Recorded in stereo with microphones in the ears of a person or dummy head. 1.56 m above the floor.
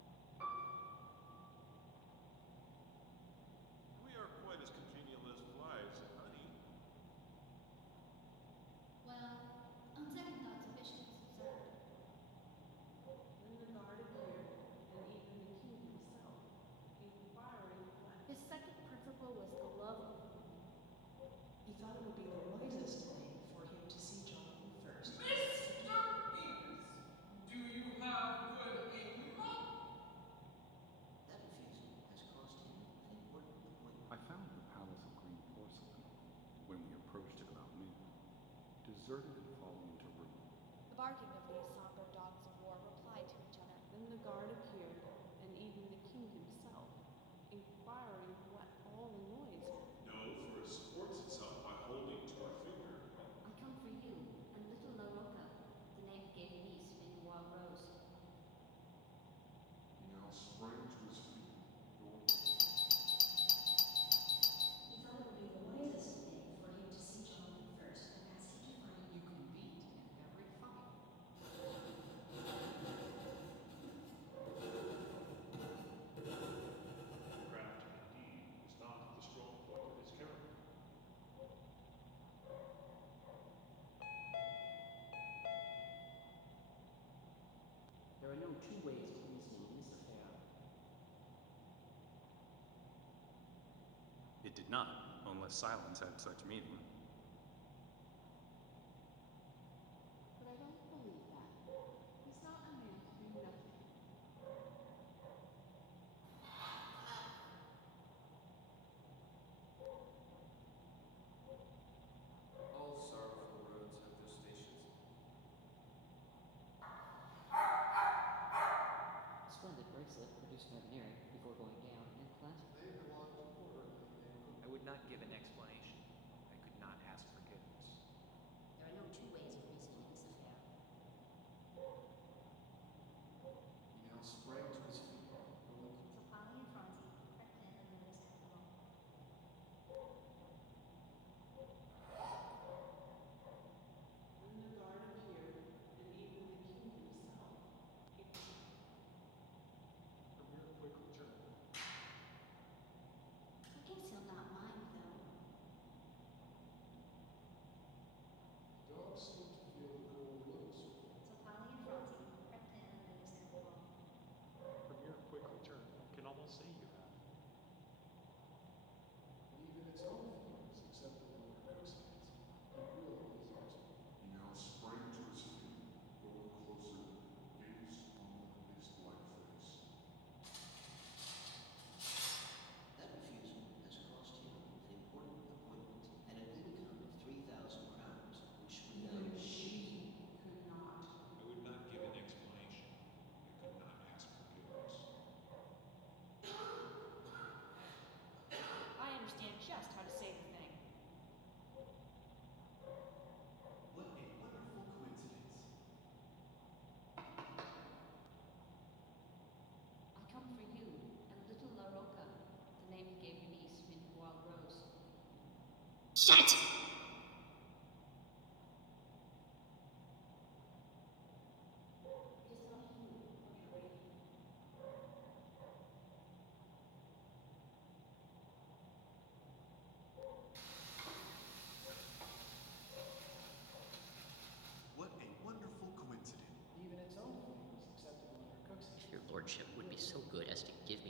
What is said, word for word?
We are quite as congenial as flies and honey. Well, on second thoughts, efficient is absurd. When the guard appeared, and even the king himself, inquiring what his second principle was the love of women. He thought it would be the wisest thing for him to see Jonathan first. Mister Eames, do you have good English? That refusal has cost him an important appointment. I found the Palace of Green Porcelain, when we approached it about noon, deserted and fallen into ruin. The barking of these somber dogs of war replied to each other. Then the guard appeared, and even the king himself, inquiring what all the noise was. No, for it supports itself by holding to our finger. I come for you, and little La Roca, the name he gave niece in Wild Rose. He now sprang to his feet. He thought it would be the wisest thing for him to see Jonathan first, and ask him to find you can beat in every fight. Craft, indeed, was not the strong point of his character. There are no two ways to reason in this affair. It did not, unless silence had such meaning. But I don't believe that. He's not a man to do nothing. All sorrowful roads have their stations. Splendid bracelet produced by Mary before going down and clasped. They belong to order. I would not give an explanation. I could not ask forgiveness. There are no two ways of reasoning in this affair. He now sprang to his feet. So Polly and Phronsie crept in and noticed him alone. When the guard appeared, and even the king himself, he a mere quick return. I guess he'll not mind, though. Dogs seem to feel the cold winds. So Polly and Phronsie crept in and noticed him alone. From your quick return, I can almost say you have. And even its own feelings accepted the circumstance. It will is awesome. He now sprang to his feet, going closer, gazed on the beast-like face. That refusal has cost him an important appointment and an income of three thousand crowns, which no, she could not. I would not give an explanation. I could not ask forgiveness. I understand just how to say the thing. What a wonderful coincidence. I come for you and little La Roca, the name he gave Eunice in Wild Rose. Shut! It is not you, my lady. What a wonderful coincidence. Even its own flames accepted under Cook's. If your lordship would be so good as to give me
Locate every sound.
0.4 s a piano: 5° right (ahead or behind), 2.5 m
4.0 s a man speaking: 65° right (ahead or behind), 0.9 m
9.0 s a woman speaking: 25° right (ahead or behind), 2.5 m
13.4 s a woman speaking: 20° left (ahead or behind), 1.1 m
18.3 s a woman speaking: 20° right (ahead or behind), 0.8 m
21.7 s a woman speaking: 20° right (ahead or behind), 2.5 m
25.0 s a shout: 85° left, 3.5 m
31.3 s a man speaking: 75° right (ahead or behind), 1.7 m
34.1 s a man speaking: 10° right (ahead or behind), 0.5 m
40.9 s a woman speaking: 40° right (ahead or behind), 0.5 m
43.9 s a woman speaking: 15° right (ahead or behind), 0.6 m
50.0 s a man speaking: 30° left (ahead or behind), 3 m
53.4 s a woman speaking: 30° right (ahead or behind), 1.0 m
60.0 s a man speaking: 5° left (ahead or behind), 2 m
62.3 s a doorbell: 30° left (ahead or behind), 0.6 m
64.9 s a woman speaking: 70° left (ahead or behind), 4 m
69.1 s a woman speaking: 75° right (ahead or behind), 1.3 m
71.3 s writing: 45° left (ahead or behind), 2.5 m
77.5 s a man speaking: 25° right (ahead or behind), 3 m
84.0 s a chime: 85° left, 0.6 m
88.2 s a woman speaking: 60° left (ahead or behind), 0.7 m
94.4 s a man speaking: 70° right (ahead or behind), 0.5 m
100.4 s a woman speaking: 40° left (ahead or behind), 0.5 m
106.2 s a bird: 25° right (ahead or behind), 1.3 m
112.7 s a man speaking: 60° left (ahead or behind), 1.3 m
116.8 s a dog barking: 25° left (ahead or behind), 2.5 m
119.5 s a man speaking: 20° right (ahead or behind), 0.5 m
122.7 s a man speaking: 20° left (ahead or behind), 4 m
124.6 s a man speaking: 15° right (ahead or behind), 0.6 m
128.8 s a woman speaking: 80° left, 1.2 m
133.9 s a man speaking: 25° right (ahead or behind), 1.4 m
136.1 s a woman speaking: 25° left (ahead or behind), 1.3 m
141.9 s a zipper: 30° right (ahead or behind), 1.2 m
144.4 s a woman speaking: 35° right (ahead or behind), 3.5 m
148.3 s a microwave: 10° right (ahead or behind), 2.5 m
150.4 s a man speaking: 65° left (ahead or behind), 1.5 m
151.7 s a crack: 60° left (ahead or behind), 3 m
153.8 s a woman speaking: 25° left (ahead or behind), 1.7 m
158.7 s a man speaking: 30° left (ahead or behind), 2.5 m
161.2 s a woman speaking: centre (ahead or behind), 3 m
164.9 s a man speaking: centre (ahead or behind), 0.8 m
169.5 s a man speaking: 20° left (ahead or behind), 3 m
174.2 s a man speaking: 40° right (ahead or behind), 1.5 m
180.4 s cutlery clinking: 35° left (ahead or behind), 4 m
183.0 s a man speaking: 5° left (ahead or behind), 3 m
188.9 s a woman speaking: 75° left (ahead or behind), 1.5 m
191.4 s a man speaking: 45° left (ahead or behind), 1.2 m
196.4 s a cough: 45° right (ahead or behind), 1.2 m
199.0 s a woman speaking: 20° right (ahead or behind), 1.0 m
203.9 s a man speaking: 85° left, 3.5 m
207.2 s knocking: 15° right (ahead or behind), 0.7 m
210.2 s a woman speaking: 5° left (ahead or behind), 1.9 m
216.2 s a shout: 15° right (ahead or behind), 0.6 m
222.4 s a woman speaking: 40° left (ahead or behind), 3 m
230.6 s frying: 10° right (ahead or behind), 1.0 m
234.9 s a man speaking: 75° left (ahead or behind), 0.8 m
236.7 s a man speaking: centre (ahead or behind), 1.5 m
239.0 s a man speaking: 50° right (ahead or behind), 0.5 m